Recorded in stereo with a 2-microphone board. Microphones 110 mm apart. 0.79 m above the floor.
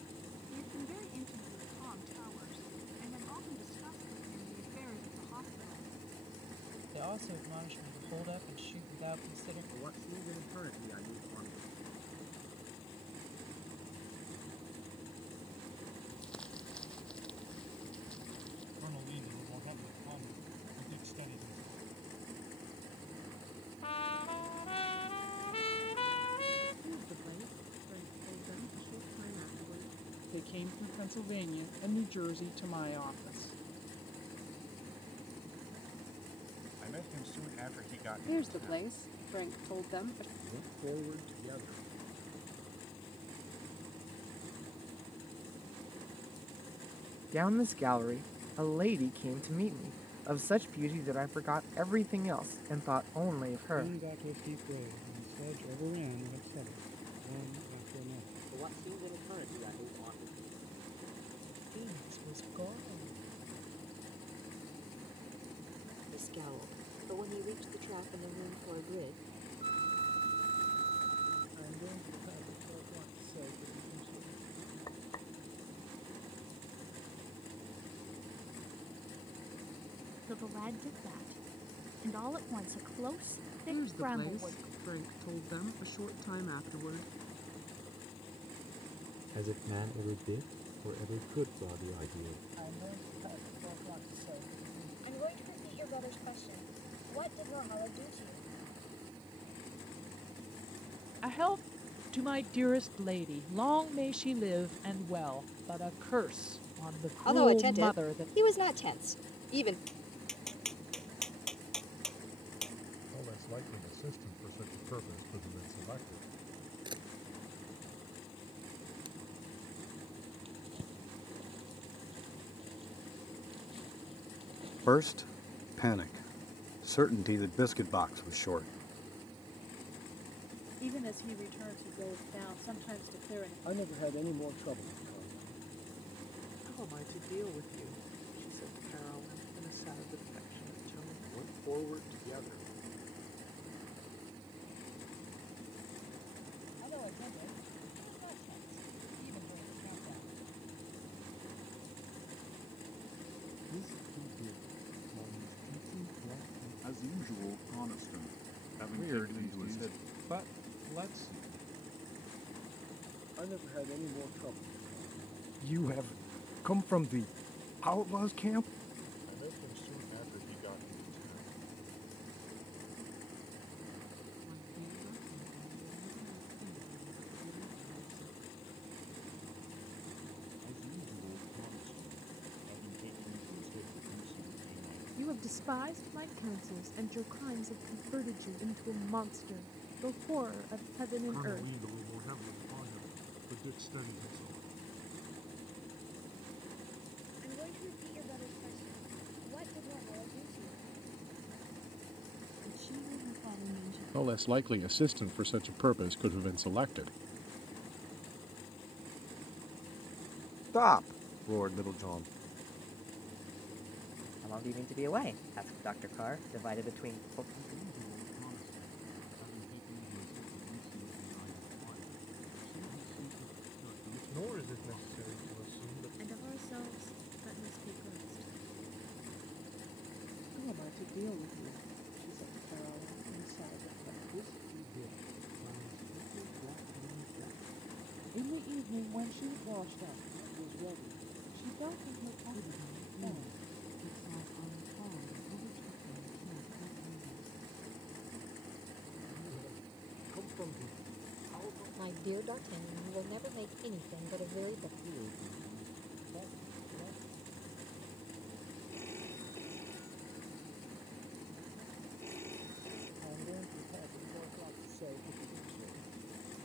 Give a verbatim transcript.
We've been very intimate with Tom Towers, and have often discussed with him the affairs of the hospital. They also admonished me to hold up and shoot without considering... For what seems an eternity, I need one. Colonel Lee was more heavily upon me, and Dick studied him. They came from Pennsylvania and New Jersey to my office. I met him soon after he got here. Here's the place, Frank told them. Look forward together. Down this gallery, a lady came to meet me, of such beauty that I forgot everything else and thought only of her. Soon got to a steep road, and the sledge overran and upset it, one after another. For what seemed an eternity, I moved on. Phoenix was gone. He scowled, but when he reached the trap in the room for a grid... I'm going to have a short walk to say that you can see. So the lad did that, and all at once a close, thick bramblewood... Frank told them a short time afterward. As if man ever did, or ever could draw the ideal. I'm going to have a short walk to say. I'm going to repeat your brother's question. What did Norhala do to you? A health to my dearest lady. Long may she live and well, but a curse on the cruel Although attentive, mother that... He was not tense. Even... Well, that's likely an assistant for such a purpose could have been selected. First, panic. Certainty that biscuit box was short. Even as he returned, he goes down, sometimes declaring, I never had any more trouble with Carolyn. How am I to deal with you? She said to Carolyn in a sad, affectionate tone. Went forward together. Although I did it, it was not tense, even during the countdown. This people was teaching black as usual, Coniston, having Weird taken into his head. But let's see. I never had any more trouble. You have come from the outlaws camp? I met him soon after he got into town. As usual, Coniston, having taken into his head the use. You have despised my counsels, and your crimes have converted you into a monster. The horror of heaven and Colonel earth. Leaned a little more heavily upon him, but Dick steadied himself. I'm going to repeat your brother's question. What did Norhala do to you? Did she or her father mention? No less likely assistant for such a purpose could have been selected. Stop! Roared Little John. How long do you mean to be away? Asked Doctor Carr, divided between... Nor is it necessary to assume that... And of ourselves, let me speak first. Who am I to deal with you? She said to Carolyn inside the practice. She did. In the evening, when she was washed up and was ready, she felt in her pocket and it saw on the car and overtook them and killed both ladies. Come from the... My dear D'Artagnan, you will never make anything but a very peculiar thing. I'm going to have more to say to the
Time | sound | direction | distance
0.5 | a woman speaking | 5° right (ahead or behind) | ?
6.9 | a woman speaking | 75° right (ahead or behind) | ?
9.7 | a man speaking | 35° left (ahead or behind) | ?
16.1 | crumpling | 10° left (ahead or behind) | ?
18.8 | a man speaking | 80° right | ?
23.8 | a trumpet | 60° left (ahead or behind) | ?
26.8 | a woman speaking | 40° right (ahead or behind) | ?
30.3 | a woman speaking | 55° left (ahead or behind) | ?
36.8 | a man speaking | 5° right (ahead or behind) | ?
38.3 | a woman speaking | 45° left (ahead or behind) | ?
40.4 | a man speaking | 50° right (ahead or behind) | ?
47.3 | a man speaking | 15° right (ahead or behind) | ?
53.8 | a man speaking | 85° right | ?
58.5 | a man speaking | 60° right (ahead or behind) | ?
61.5 | a woman speaking | 75° right (ahead or behind) | ?
66.1 | a woman speaking | 60° right (ahead or behind) | ?
69.6 | a flute | 55° right (ahead or behind) | ?
71.5 | a man speaking | 50° right (ahead or behind) | ?
74.9 | frying | 40° left (ahead or behind) | ?
80.3 | a woman speaking | 15° right (ahead or behind) | ?
83.7 | a woman speaking | 40° left (ahead or behind) | ?
89.3 | a man speaking | 55° right (ahead or behind) | ?
92.6 | a man speaking | 50° right (ahead or behind) | ?
95.0 | a woman speaking | 70° left (ahead or behind) | ?
101.2 | a woman speaking | 10° right (ahead or behind) | ?
107.2 | a woman speaking | 70° left (ahead or behind) | ?
109.9 | tapping | 5° left (ahead or behind) | ?
113.1 | a man speaking | 30° left (ahead or behind) | ?
116.8 | a camera shutter | 45° right (ahead or behind) | ?
120.5 | a drawer | 60° right (ahead or behind) | ?
124.9 | a man speaking | 35° left (ahead or behind) | ?
130.8 | a woman speaking | 20° left (ahead or behind) | ?
133.7 | a man speaking | 65° left (ahead or behind) | ?
136.7 | a woman speaking | 20° left (ahead or behind) | ?
141.2 | a man speaking | 45° left (ahead or behind) | ?
146.8 | a woman speaking | 85° left | ?
153.7 | a man speaking | 25° left (ahead or behind) | ?
156.8 | a man speaking | 25° left (ahead or behind) | ?
158.9 | a man speaking | 25° right (ahead or behind) | ?
163.4 | a man speaking | 20° right (ahead or behind) | ?
165.6 | a man speaking | 15° left (ahead or behind) | ?
169.3 | a man speaking | 70° left (ahead or behind) | ?
174.4 | a woman speaking | 40° right (ahead or behind) | ?
180.6 | a man speaking | 65° right (ahead or behind) | ?
185.2 | a woman speaking | 30° right (ahead or behind) | ?
191.3 | a man speaking | 45° right (ahead or behind) | ?
197.4 | a woman speaking | 5° left (ahead or behind) | ?
202.7 | a woman speaking | 85° right | ?
204.1 | a man speaking | 50° right (ahead or behind) | ?
210.7 | a man speaking | 25° left (ahead or behind) | ?
214.4 | a man speaking | 20° left (ahead or behind) | ?
217.5 | a man speaking | 50° left (ahead or behind) | ?
224.3 | a man speaking | 15° left (ahead or behind) | ?
226.2 | a woman speaking | centre (ahead or behind) | ?
230.5 | a woman speaking | 60° left (ahead or behind) | ?
234.3 | a man speaking | 40° right (ahead or behind) | ?
238.3 | a woman speaking | 55° right (ahead or behind) | ?
242.5 | a woman speaking | 45° left (ahead or behind) | ?
249.3 | a man speaking | 10° left (ahead or behind) | ?
252.0 | a woman speaking | 50° right (ahead or behind) | ?
255.0 | a man speaking | 35° right (ahead or behind) | ?
258.9 | a phone ringing | 20° left (ahead or behind) | ?
263.2 | a man speaking | 75° right (ahead or behind) | ?